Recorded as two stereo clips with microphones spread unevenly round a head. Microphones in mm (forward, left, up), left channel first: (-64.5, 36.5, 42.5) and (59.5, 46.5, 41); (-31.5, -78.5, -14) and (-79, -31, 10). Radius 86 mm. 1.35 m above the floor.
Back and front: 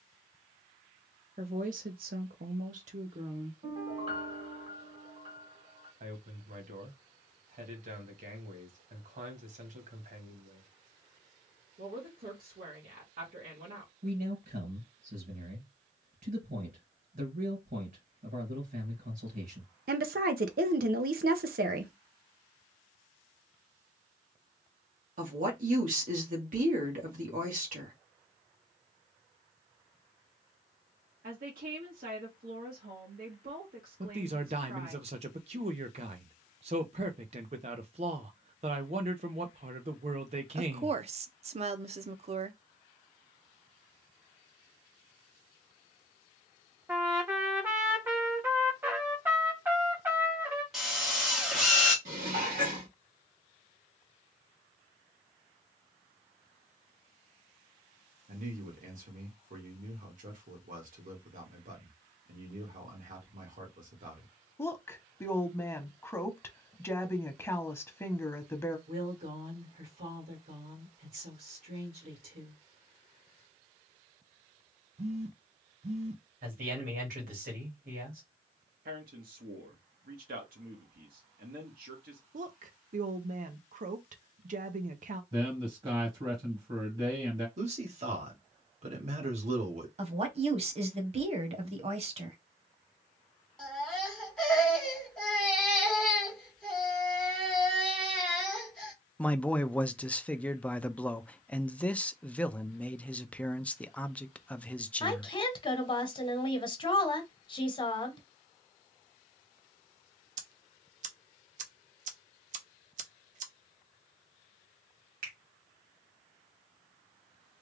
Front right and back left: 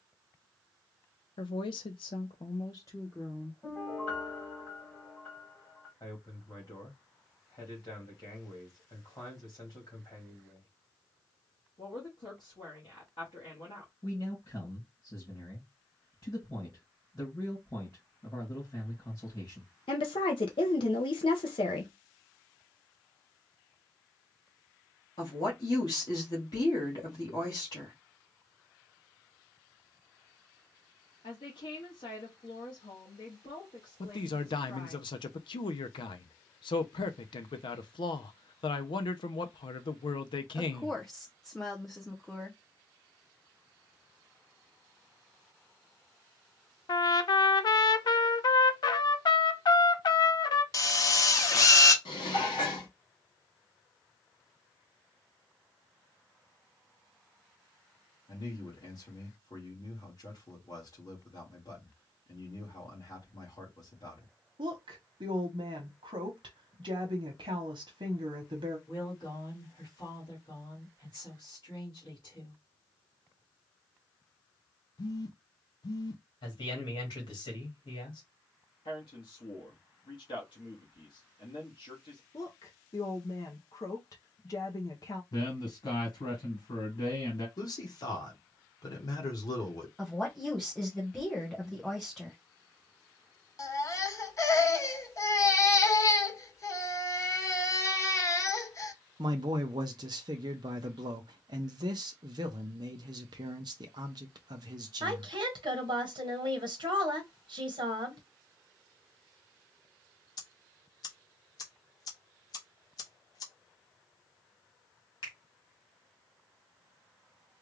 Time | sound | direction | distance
1.4 | a woman speaking | 50° right | 0.8 m
3.6 | a piano | 40° left | 1.6 m
6.0 | a man speaking | 25° left | 1.5 m
11.8 | a woman speaking | 5° left | 1.7 m
14.0 | a man speaking | 20° left | 2.5 m
19.9 | a woman speaking | 15° right | 0.6 m
25.2 | a woman speaking | 10° right | 1.5 m
31.2 | a woman speaking | 10° right | 1.5 m
34.0 | a man speaking | 45° right | 0.6 m
40.5 | a woman speaking | 40° left | 0.6 m
46.9 | a trumpet | 75° right | 0.5 m
50.7 | a drill | 85° right | 0.8 m
52.0 | dishes clattering | 35° right | 2.0 m
58.3 | a man speaking | 5° left | 1.7 m
64.6 | a woman speaking | 115° left | 1.0 m
68.9 | a woman speaking | straight ahead | 2 m
75.0 | a phone buzzing | 35° right | 0.5 m
76.4 | a man speaking | 25° right | 2 m
78.8 | a man speaking | 5° right | 1.4 m
82.3 | a woman speaking | 10° right | 0.6 m
85.3 | a man speaking | 45° right | 1.5 m
87.6 | a man speaking | 30° right | 1.2 m
90.0 | a woman speaking | 40° left | 1.2 m
93.6 | a baby crying | 90° right | 1.1 m
99.2 | a man speaking | 105° left | 0.5 m
105.0 | a woman speaking | 135° left | 1.2 m
110.4 | ticking | 20° right | 0.6 m
115.2 | a finger snap | 25° right | 2 m